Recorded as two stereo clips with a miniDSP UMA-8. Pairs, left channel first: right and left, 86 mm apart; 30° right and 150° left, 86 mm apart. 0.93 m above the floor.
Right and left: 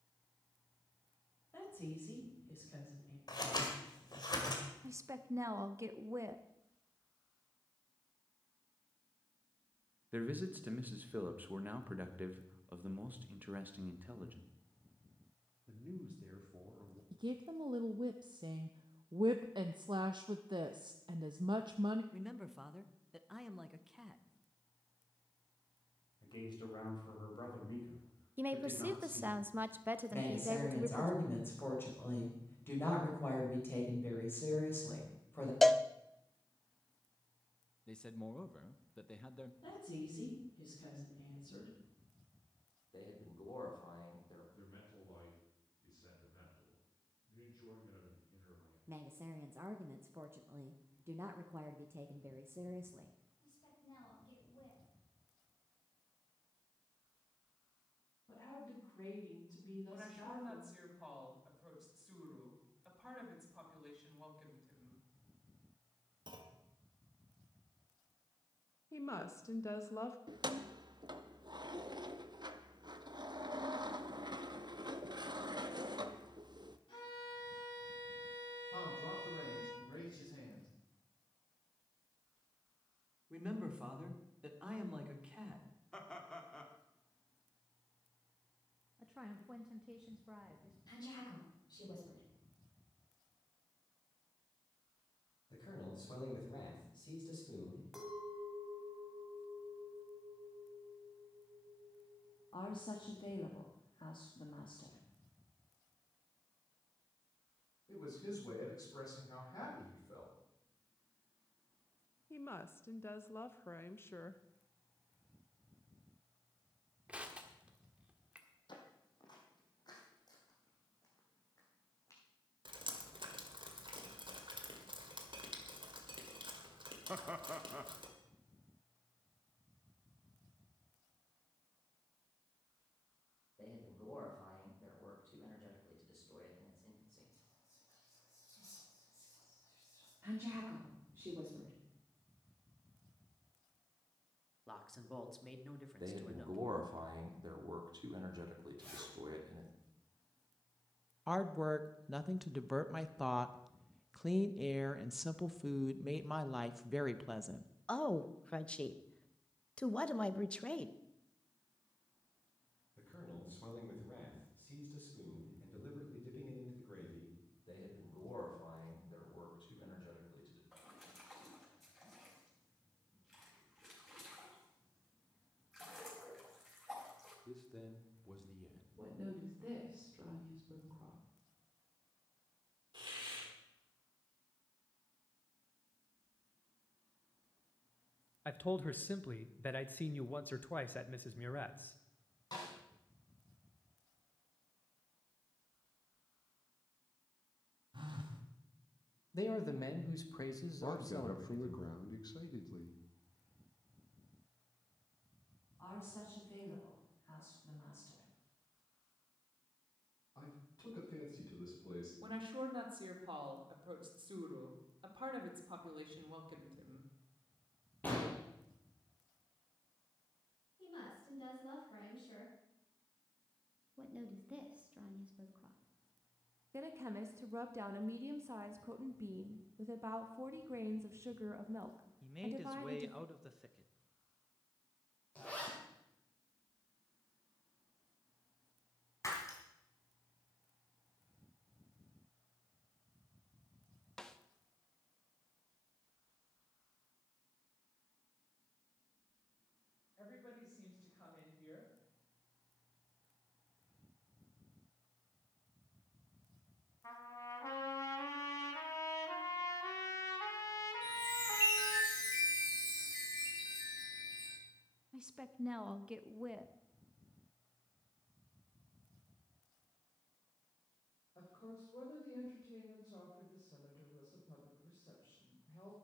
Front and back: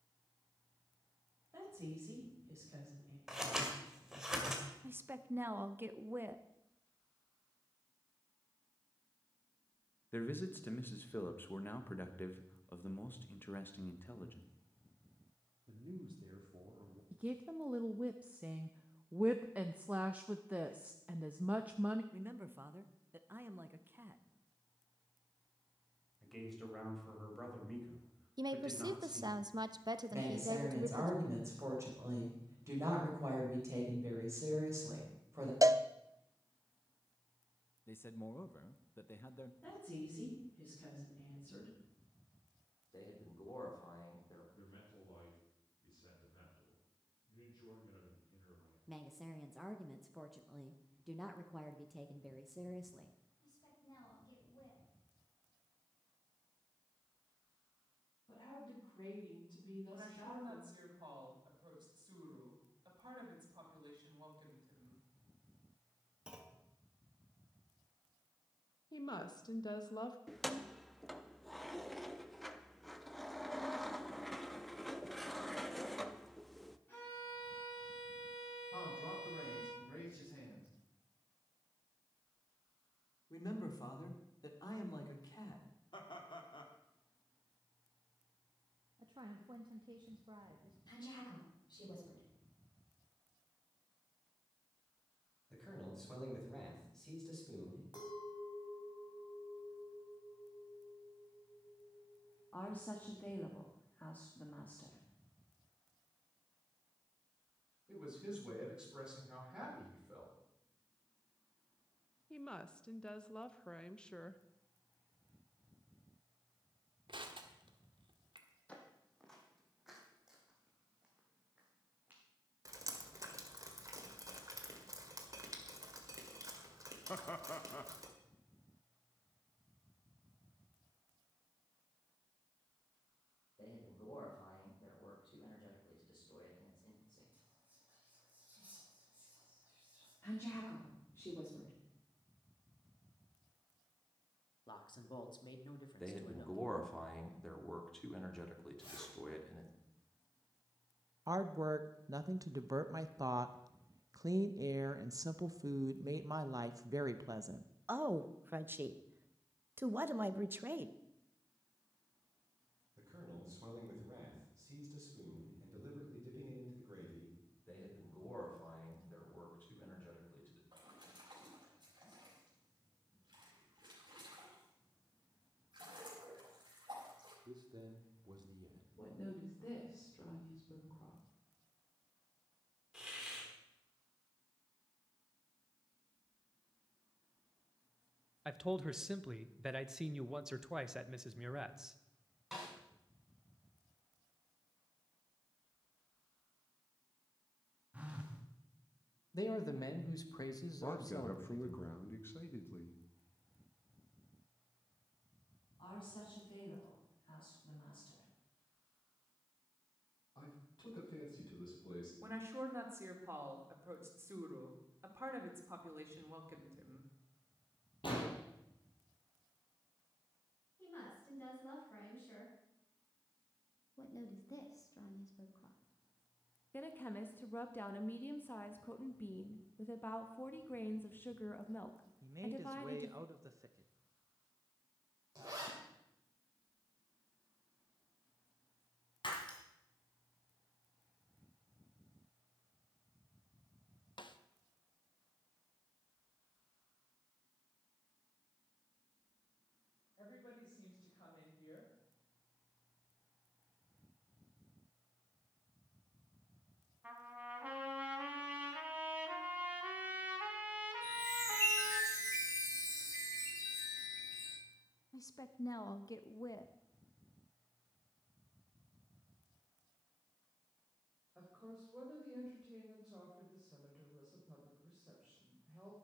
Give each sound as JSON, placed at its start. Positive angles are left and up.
{"t": 1.5, "sound": "a woman speaking", "azimuth_deg": -155, "distance_m": 5.0}
{"t": 3.3, "sound": "scissors", "azimuth_deg": -125, "distance_m": 2.0}
{"t": 4.8, "sound": "a woman speaking", "azimuth_deg": 105, "distance_m": 0.6}
{"t": 10.1, "sound": "a man speaking", "azimuth_deg": 30, "distance_m": 1.1}
{"t": 15.7, "sound": "a man speaking", "azimuth_deg": 160, "distance_m": 1.7}
{"t": 17.1, "sound": "a woman speaking", "azimuth_deg": 80, "distance_m": 0.6}
{"t": 22.1, "sound": "a man speaking", "azimuth_deg": 170, "distance_m": 0.8}
{"t": 26.2, "sound": "a man speaking", "azimuth_deg": -120, "distance_m": 3.5}
{"t": 28.4, "sound": "a woman speaking", "azimuth_deg": 150, "distance_m": 0.7}
{"t": 30.1, "sound": "a woman speaking", "azimuth_deg": -155, "distance_m": 4.0}
{"t": 35.6, "sound": "a cowbell", "azimuth_deg": 180, "distance_m": 0.6}
{"t": 37.9, "sound": "a man speaking", "azimuth_deg": -25, "distance_m": 0.7}
{"t": 39.6, "sound": "a woman speaking", "azimuth_deg": -100, "distance_m": 7.0}
{"t": 42.9, "sound": "a man speaking", "azimuth_deg": -70, "distance_m": 3.5}
{"t": 44.5, "sound": "a man speaking", "azimuth_deg": -55, "distance_m": 6.5}
{"t": 48.9, "sound": "a woman speaking", "azimuth_deg": 65, "distance_m": 0.8}
{"t": 53.4, "sound": "a woman speaking", "azimuth_deg": -65, "distance_m": 6.5}
{"t": 58.3, "sound": "a woman speaking", "azimuth_deg": -50, "distance_m": 7.0}
{"t": 59.9, "sound": "a woman speaking", "azimuth_deg": 180, "distance_m": 6.0}
{"t": 66.3, "sound": "a clunk", "azimuth_deg": 70, "distance_m": 1.1}
{"t": 68.9, "sound": "a woman speaking", "azimuth_deg": -45, "distance_m": 1.2}
{"t": 70.3, "sound": "keys jangling", "azimuth_deg": 60, "distance_m": 0.6}
{"t": 76.9, "sound": "a violin", "azimuth_deg": -95, "distance_m": 6.5}
{"t": 78.7, "sound": "a man speaking", "azimuth_deg": -90, "distance_m": 7.5}
{"t": 83.3, "sound": "a man speaking", "azimuth_deg": 10, "distance_m": 2.0}
{"t": 85.9, "sound": "laughter", "azimuth_deg": -10, "distance_m": 2.0}
{"t": 89.0, "sound": "a woman speaking", "azimuth_deg": 170, "distance_m": 1.1}
{"t": 90.9, "sound": "a woman speaking", "azimuth_deg": -60, "distance_m": 8.5}
{"t": 95.5, "sound": "a man speaking", "azimuth_deg": -115, "distance_m": 6.0}
{"t": 97.9, "sound": "a clink", "azimuth_deg": 0, "distance_m": 3.5}
{"t": 102.5, "sound": "a woman speaking", "azimuth_deg": -100, "distance_m": 1.3}
{"t": 107.9, "sound": "a man speaking", "azimuth_deg": -125, "distance_m": 7.0}
{"t": 112.3, "sound": "a woman speaking", "azimuth_deg": -100, "distance_m": 0.6}
{"t": 117.1, "sound": "crushing", "azimuth_deg": 165, "distance_m": 1.4}
{"t": 118.7, "sound": "footsteps", "azimuth_deg": -100, "distance_m": 2.5}
{"t": 122.7, "sound": "dripping", "azimuth_deg": 105, "distance_m": 1.8}
{"t": 127.1, "sound": "laughter", "azimuth_deg": 30, "distance_m": 0.5}
{"t": 133.6, "sound": "a man speaking", "azimuth_deg": -30, "distance_m": 4.5}
{"t": 137.3, "sound": "whispering", "azimuth_deg": -140, "distance_m": 6.0}
{"t": 140.2, "sound": "a woman speaking", "azimuth_deg": 30, "distance_m": 2.5}
{"t": 144.7, "sound": "a man speaking", "azimuth_deg": -5, "distance_m": 1.5}
{"t": 146.0, "sound": "a man speaking", "azimuth_deg": 55, "distance_m": 1.7}
{"t": 148.8, "sound": "a zipper", "azimuth_deg": -25, "distance_m": 5.5}
{"t": 151.3, "sound": "a woman speaking", "azimuth_deg": 175, "distance_m": 0.7}
{"t": 157.9, "sound": "a woman speaking", "azimuth_deg": -160, "distance_m": 0.7}
{"t": 163.0, "sound": "a man speaking", "azimuth_deg": -160, "distance_m": 5.5}
{"t": 167.7, "sound": "a man speaking", "azimuth_deg": -95, "distance_m": 9.0}
{"t": 170.7, "sound": "a splash", "azimuth_deg": 180, "distance_m": 5.0}
{"t": 177.4, "sound": "a man speaking", "azimuth_deg": -175, "distance_m": 1.9}
{"t": 179.0, "sound": "a woman speaking", "azimuth_deg": 20, "distance_m": 3.0}
{"t": 182.9, "sound": "a hiss", "azimuth_deg": 70, "distance_m": 3.5}
{"t": 188.4, "sound": "a man speaking", "azimuth_deg": -135, "distance_m": 0.6}
{"t": 192.5, "sound": "a snare drum", "azimuth_deg": -120, "distance_m": 8.0}
{"t": 197.9, "sound": "a phone buzzing", "azimuth_deg": 80, "distance_m": 1.3}
{"t": 199.3, "sound": "a man speaking", "azimuth_deg": -60, "distance_m": 1.2}
{"t": 200.8, "sound": "a man speaking", "azimuth_deg": -85, "distance_m": 1.3}
{"t": 205.8, "sound": "a woman speaking", "azimuth_deg": -30, "distance_m": 6.5}
{"t": 210.3, "sound": "a man speaking", "azimuth_deg": -55, "distance_m": 7.5}
{"t": 212.2, "sound": "a woman speaking", "azimuth_deg": 95, "distance_m": 2.5}
{"t": 218.0, "sound": "an explosion", "azimuth_deg": -20, "distance_m": 3.5}
{"t": 220.8, "sound": "a woman speaking", "azimuth_deg": -95, "distance_m": 7.5}
{"t": 224.0, "sound": "a woman speaking", "azimuth_deg": 15, "distance_m": 1.7}
{"t": 226.7, "sound": "a woman speaking", "azimuth_deg": 35, "distance_m": 1.0}
{"t": 232.2, "sound": "a man speaking", "azimuth_deg": 170, "distance_m": 0.8}
{"t": 235.3, "sound": "a zipper", "azimuth_deg": -165, "distance_m": 5.0}
{"t": 239.2, "sound": "breaking glass", "azimuth_deg": -40, "distance_m": 3.0}
{"t": 244.2, "sound": "a snare drum", "azimuth_deg": -5, "distance_m": 0.7}
{"t": 250.2, "sound": "a woman speaking", "azimuth_deg": -35, "distance_m": 4.5}
{"t": 257.0, "sound": "a trumpet", "azimuth_deg": -140, "distance_m": 1.7}
{"t": 261.0, "sound": "a chime", "azimuth_deg": -85, "distance_m": 7.5}
{"t": 265.1, "sound": "a woman speaking", "azimuth_deg": 10, "distance_m": 0.5}
{"t": 271.4, "sound": "a woman speaking", "azimuth_deg": -125, "distance_m": 3.5}